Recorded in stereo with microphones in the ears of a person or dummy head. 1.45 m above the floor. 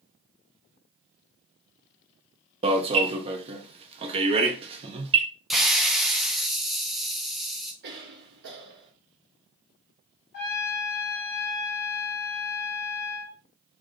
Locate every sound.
2.6 s an alarm: 30° right (ahead or behind), 0.8 m
5.5 s a hiss: 5° right (ahead or behind), 0.6 m
7.8 s a cough: 55° right (ahead or behind), 1.2 m
10.3 s a trumpet: 50° left (ahead or behind), 1.3 m